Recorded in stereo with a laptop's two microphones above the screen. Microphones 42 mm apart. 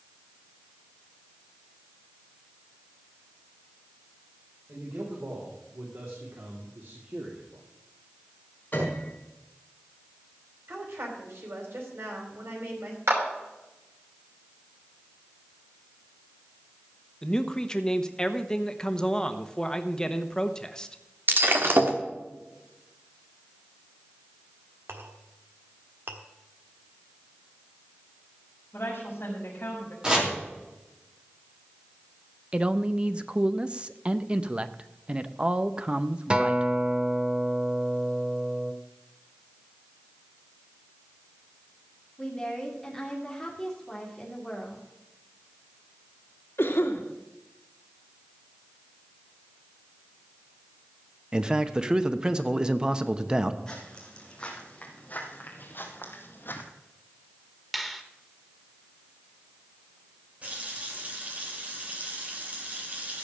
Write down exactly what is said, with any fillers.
And the guilt of all would thus become the security of all. How attractive she was just now when I made my... The new creature names everything that comes along before I can get in a protest. But I shall send an account of it. It only needs coolness and intellect, and it all comes right. We married, and I am the happiest wife in the world. In fact, the truth of the principle is impossible to doubt.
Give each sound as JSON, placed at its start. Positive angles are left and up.
{"t": 4.7, "sound": "a man speaking", "side_deg": -70, "distance_m": 4.5}
{"t": 8.7, "sound": "a piano", "side_deg": 45, "distance_m": 4.5}
{"t": 10.7, "sound": "a woman speaking", "side_deg": -75, "distance_m": 4.5}
{"t": 13.1, "sound": "a clap", "side_deg": -80, "distance_m": 5.5}
{"t": 17.2, "sound": "a man speaking", "side_deg": 20, "distance_m": 1.1}
{"t": 21.3, "sound": "breaking glass", "side_deg": -60, "distance_m": 1.3}
{"t": 24.9, "sound": "a clink", "side_deg": -65, "distance_m": 1.4}
{"t": 28.7, "sound": "a woman speaking", "side_deg": 55, "distance_m": 4.5}
{"t": 30.0, "sound": "chopping", "side_deg": -20, "distance_m": 2.5}
{"t": 32.5, "sound": "a man speaking", "side_deg": -25, "distance_m": 0.6}
{"t": 36.3, "sound": "a guitar", "side_deg": -25, "distance_m": 0.9}
{"t": 42.2, "sound": "a woman speaking", "side_deg": 10, "distance_m": 2.5}
{"t": 46.6, "sound": "a cough", "side_deg": 65, "distance_m": 1.9}
{"t": 51.3, "sound": "a man speaking", "side_deg": -20, "distance_m": 1.0}
{"t": 53.7, "sound": "footsteps", "side_deg": 15, "distance_m": 3.0}
{"t": 57.7, "sound": "a finger snap", "side_deg": 0, "distance_m": 1.6}
{"t": 60.4, "sound": "a running tap", "side_deg": -35, "distance_m": 2.0}